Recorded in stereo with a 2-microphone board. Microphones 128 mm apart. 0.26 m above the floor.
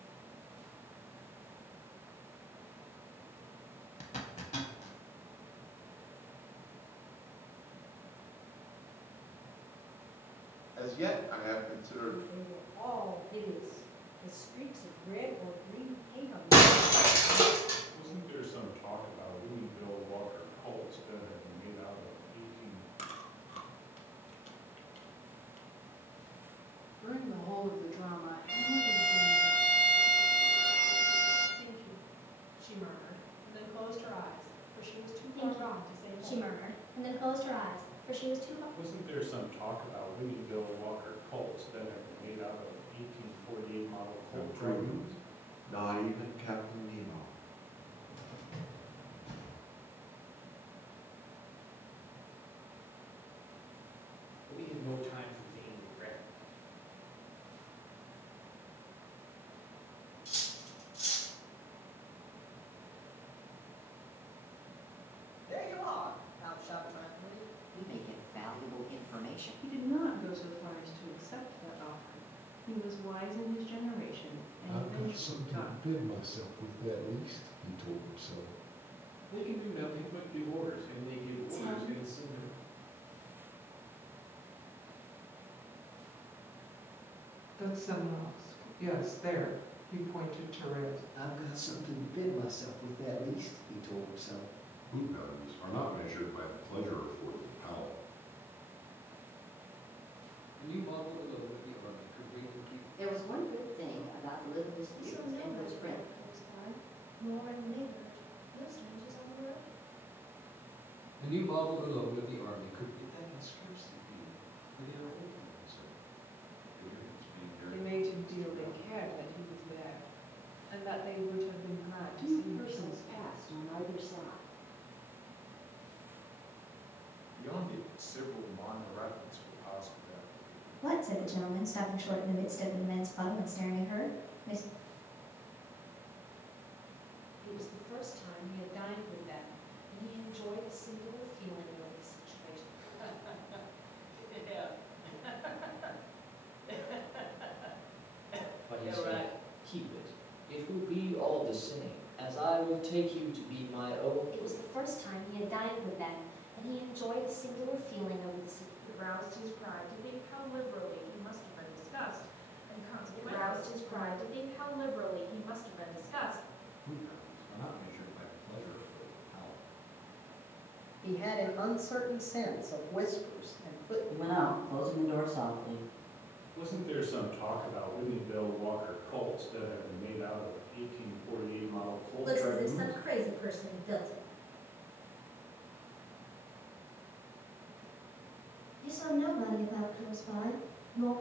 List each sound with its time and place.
4.0 s a zipper: 65° left (ahead or behind), 0.6 m
10.8 s a man speaking: 25° left (ahead or behind), 1.0 m
12.3 s a woman speaking: 35° left (ahead or behind), 1.3 m
16.5 s breaking glass: 25° left (ahead or behind), 1.8 m
17.9 s a man speaking: 30° left (ahead or behind), 1.8 m
23.0 s chewing: 85° left, 0.7 m
27.0 s a woman speaking: 35° left (ahead or behind), 1.4 m
28.5 s a violin: 15° left (ahead or behind), 0.7 m
31.6 s a woman speaking: 30° left (ahead or behind), 1.3 m
35.4 s a woman speaking: 30° right (ahead or behind), 1.3 m
38.8 s a man speaking: 15° right (ahead or behind), 1.4 m
44.3 s a man speaking: 45° left (ahead or behind), 1.3 m
47.7 s a cupboard door: 55° left (ahead or behind), 1.8 m
54.5 s a man speaking: 60° left (ahead or behind), 1.7 m
60.2 s cutlery clinking: 60° left (ahead or behind), 1.4 m
65.5 s a man speaking: 20° left (ahead or behind), 1.0 m
67.7 s a man speaking: 15° left (ahead or behind), 0.9 m
69.6 s a woman speaking: 35° left (ahead or behind), 1.6 m
74.7 s a man speaking: 40° right (ahead or behind), 1.2 m
79.3 s a man speaking: 45° left (ahead or behind), 1.8 m
81.5 s a woman speaking: 10° right (ahead or behind), 1.8 m
87.6 s a woman speaking: 5° left (ahead or behind), 1.8 m
91.1 s a man speaking: 30° left (ahead or behind), 1.8 m
94.9 s a man speaking: 40° left (ahead or behind), 1.4 m
100.6 s a man speaking: 45° left (ahead or behind), 1.4 m
103.0 s a woman speaking: 40° left (ahead or behind), 2 m
104.9 s a woman speaking: 25° left (ahead or behind), 1.4 m
111.2 s a man speaking: 25° left (ahead or behind), 1.9 m
113.0 s a man speaking: 25° left (ahead or behind), 1.9 m
117.7 s a woman speaking: 25° left (ahead or behind), 1.5 m
122.2 s a woman speaking: 45° left (ahead or behind), 1.4 m
127.4 s a man speaking: 20° left (ahead or behind), 0.9 m
130.8 s a woman speaking: 30° left (ahead or behind), 1.9 m
137.4 s a woman speaking: 5° right (ahead or behind), 1.5 m
142.7 s laughter: 10° right (ahead or behind), 1.3 m
148.7 s a man speaking: 5° right (ahead or behind), 1.3 m
154.3 s a woman speaking: 15° left (ahead or behind), 2 m
158.8 s a woman speaking: 30° left (ahead or behind), 1.9 m
163.2 s a woman speaking: 15° left (ahead or behind), 1.9 m
166.8 s a man speaking: 30° left (ahead or behind), 1.7 m
171.0 s a woman speaking: 20° left (ahead or behind), 1.0 m
174.1 s a man speaking: 20° right (ahead or behind), 1.4 m
176.6 s a man speaking: 30° left (ahead or behind), 1.8 m
182.2 s a woman speaking: 25° right (ahead or behind), 1.7 m
188.8 s a woman speaking: 40° left (ahead or behind), 1.7 m